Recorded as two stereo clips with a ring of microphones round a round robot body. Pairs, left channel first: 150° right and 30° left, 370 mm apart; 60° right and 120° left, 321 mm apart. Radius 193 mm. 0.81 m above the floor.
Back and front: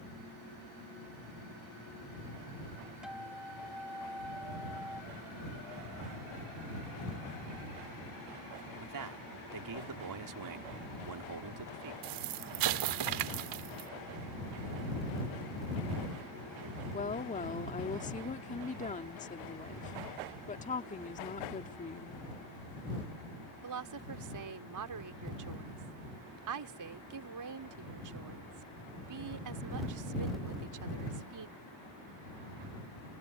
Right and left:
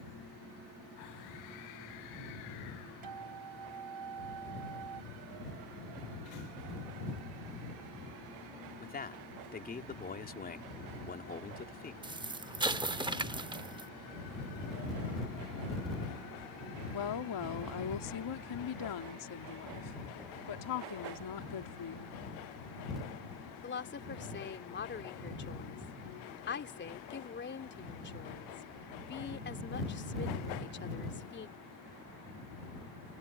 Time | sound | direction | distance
3.0 | a guitar | 120° left | ?
8.8 | a man speaking | straight ahead | ?
12.0 | an explosion | 45° left | ?
16.9 | a woman speaking | 80° right | ?
23.6 | a woman speaking | 5° right | ?